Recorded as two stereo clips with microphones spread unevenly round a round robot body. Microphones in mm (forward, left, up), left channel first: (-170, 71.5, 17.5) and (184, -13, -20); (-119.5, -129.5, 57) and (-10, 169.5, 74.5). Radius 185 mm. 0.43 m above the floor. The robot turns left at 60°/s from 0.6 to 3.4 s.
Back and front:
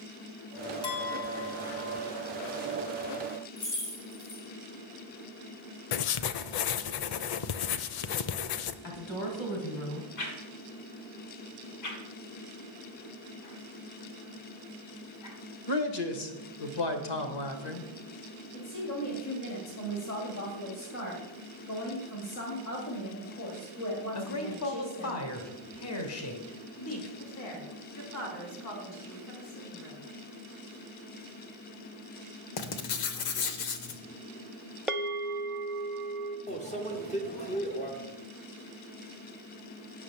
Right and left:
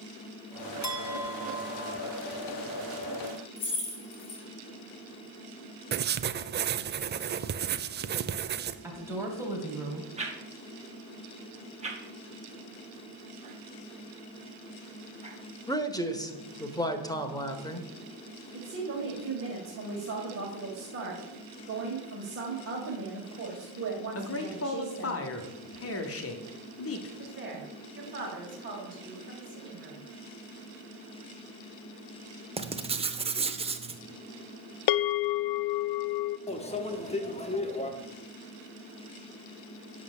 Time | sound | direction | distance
0.8 | a clink | 115° right | 1.4 m
3.6 | keys jangling | 140° right | 3 m
5.9 | writing | 130° left | 0.6 m
8.8 | a woman speaking | 150° left | 3 m
10.2 | a whoosh | 135° left | 1.9 m
15.7 | a man speaking | 175° left | 1.4 m
18.5 | a woman speaking | 115° left | 2.5 m
24.1 | a man speaking | 145° right | 1.3 m
27.2 | a woman speaking | 125° left | 3.5 m
32.6 | writing | 145° left | 0.9 m
34.9 | a bell | 100° right | 0.5 m
36.5 | a microwave | 135° right | 1.1 m